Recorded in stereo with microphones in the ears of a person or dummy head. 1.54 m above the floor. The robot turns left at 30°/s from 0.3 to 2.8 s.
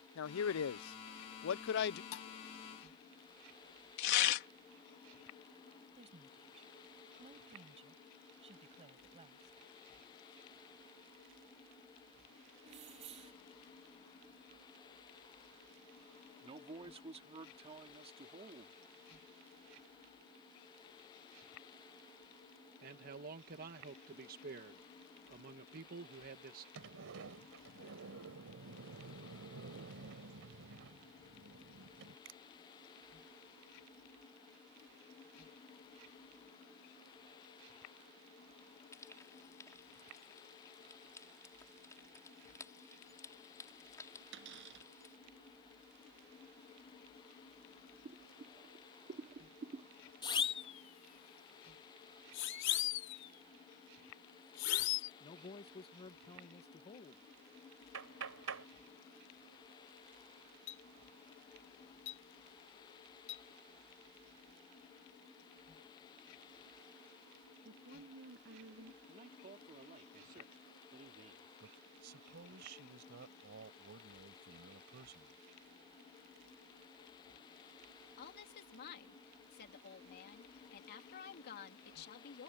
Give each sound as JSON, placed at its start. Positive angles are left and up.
{"t": 0.1, "sound": "a man speaking", "azimuth_deg": 110}
{"t": 2.1, "sound": "a thud", "side_deg": 70}
{"t": 4.0, "sound": "tearing paper", "side_deg": 70}
{"t": 6.0, "sound": "a woman speaking", "side_deg": -35}
{"t": 12.7, "sound": "keys jangling", "side_deg": -30}
{"t": 16.4, "sound": "a man speaking", "side_deg": -25}
{"t": 22.8, "sound": "a man speaking", "side_deg": -50}
{"t": 26.8, "sound": "a sliding door", "side_deg": -65}
{"t": 32.2, "sound": "a finger snap", "side_deg": -80}
{"t": 38.9, "sound": "frying", "side_deg": 15}
{"t": 44.3, "sound": "a cupboard door", "side_deg": -65}
{"t": 48.0, "sound": "boiling", "side_deg": -35}
{"t": 50.2, "sound": "a siren", "side_deg": 25}
{"t": 55.2, "sound": "a man speaking", "side_deg": 30}
{"t": 57.9, "sound": "knocking", "side_deg": -80}
{"t": 60.7, "sound": "a clink", "side_deg": 80}
{"t": 67.7, "sound": "a woman speaking", "side_deg": -55}
{"t": 69.1, "sound": "a man speaking", "side_deg": -45}
{"t": 71.6, "sound": "a man speaking", "side_deg": -50}
{"t": 78.2, "sound": "a woman speaking", "side_deg": 55}